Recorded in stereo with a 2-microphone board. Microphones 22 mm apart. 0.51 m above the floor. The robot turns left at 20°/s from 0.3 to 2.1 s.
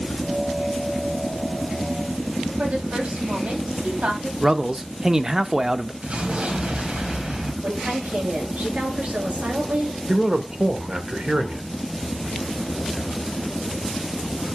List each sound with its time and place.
2.6 s a woman speaking: 65° right (ahead or behind), 4 m
4.4 s a man speaking: 25° right (ahead or behind), 0.7 m
6.0 s an explosion: 60° right (ahead or behind), 2 m
7.6 s a woman speaking: 85° right, 6.5 m
10.1 s a man speaking: 50° right (ahead or behind), 1.5 m